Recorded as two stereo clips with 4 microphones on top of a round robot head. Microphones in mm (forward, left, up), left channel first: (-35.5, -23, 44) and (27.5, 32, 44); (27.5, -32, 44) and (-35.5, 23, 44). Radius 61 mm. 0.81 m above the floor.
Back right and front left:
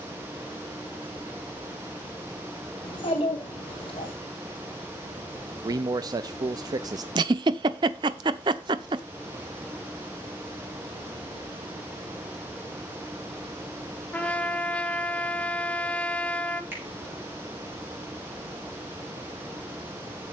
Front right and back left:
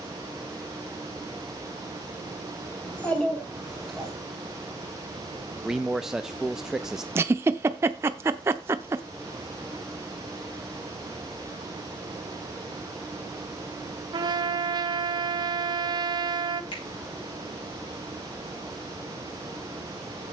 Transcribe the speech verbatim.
Three more such fool's tricks as...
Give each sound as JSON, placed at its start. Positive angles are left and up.
{"t": 2.8, "sound": "a child speaking", "azimuth_deg": -110, "distance_m": 2.5}
{"t": 5.6, "sound": "a man speaking", "azimuth_deg": 60, "distance_m": 0.6}
{"t": 7.2, "sound": "a giggle", "azimuth_deg": 75, "distance_m": 0.7}
{"t": 14.1, "sound": "a trumpet", "azimuth_deg": 150, "distance_m": 1.3}
{"t": 16.7, "sound": "a finger snap", "azimuth_deg": -25, "distance_m": 5.5}